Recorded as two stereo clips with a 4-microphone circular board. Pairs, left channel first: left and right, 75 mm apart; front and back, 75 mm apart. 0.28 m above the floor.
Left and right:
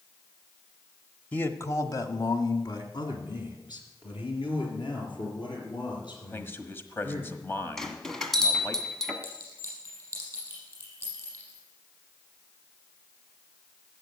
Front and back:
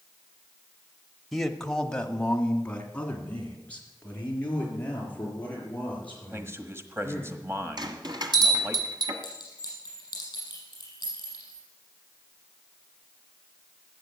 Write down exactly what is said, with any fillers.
He had called that longing by other names, but he knew it now for what it was. Thanks to his presence of mind and a light.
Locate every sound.
1.3 s a man speaking: 85° left, 0.9 m; by 7.3 s 70° left, 7.5 m
6.3 s a man speaking: 140° left, 1.3 m
7.8 s a bell: 175° left, 1.4 m
9.2 s a clink: 35° left, 6.5 m